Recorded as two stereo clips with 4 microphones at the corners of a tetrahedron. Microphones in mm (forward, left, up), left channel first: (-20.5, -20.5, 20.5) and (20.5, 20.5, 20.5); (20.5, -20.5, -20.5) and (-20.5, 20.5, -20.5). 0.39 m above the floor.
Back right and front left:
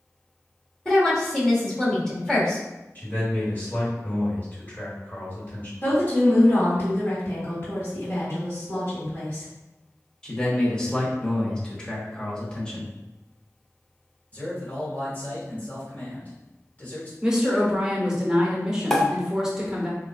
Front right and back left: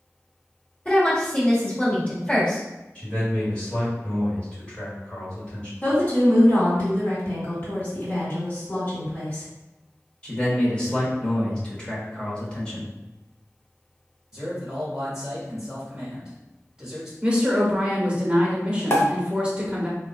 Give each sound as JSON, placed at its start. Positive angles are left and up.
{"t": 0.8, "sound": "a woman speaking", "azimuth_deg": -70, "distance_m": 1.2}
{"t": 3.0, "sound": "a man speaking", "azimuth_deg": -100, "distance_m": 1.9}
{"t": 5.8, "sound": "a woman speaking", "azimuth_deg": -85, "distance_m": 1.6}
{"t": 10.2, "sound": "a man speaking", "azimuth_deg": -85, "distance_m": 0.9}
{"t": 14.3, "sound": "a man speaking", "azimuth_deg": -160, "distance_m": 1.3}
{"t": 17.2, "sound": "a woman speaking", "azimuth_deg": 100, "distance_m": 0.8}
{"t": 18.9, "sound": "a pop", "azimuth_deg": -55, "distance_m": 0.5}